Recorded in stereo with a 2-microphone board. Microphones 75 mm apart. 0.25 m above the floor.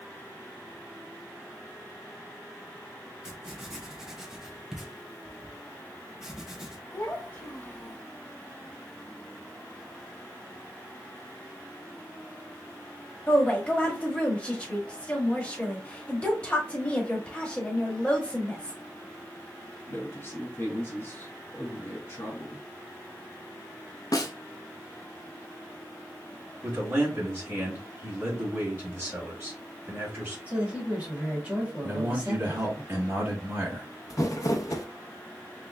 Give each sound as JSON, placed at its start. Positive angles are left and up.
{"t": 3.2, "sound": "writing", "side_deg": -5, "distance_m": 0.8}
{"t": 6.9, "sound": "a child speaking", "side_deg": 25, "distance_m": 0.7}
{"t": 13.3, "sound": "a woman speaking", "side_deg": 15, "distance_m": 1.3}
{"t": 19.9, "sound": "a man speaking", "side_deg": 35, "distance_m": 1.7}
{"t": 24.1, "sound": "a snare drum", "side_deg": 55, "distance_m": 0.7}
{"t": 26.6, "sound": "a man speaking", "side_deg": -30, "distance_m": 1.2}
{"t": 30.5, "sound": "a woman speaking", "side_deg": -20, "distance_m": 1.4}
{"t": 31.8, "sound": "a man speaking", "side_deg": -30, "distance_m": 1.1}
{"t": 34.1, "sound": "crumpling", "side_deg": 50, "distance_m": 0.6}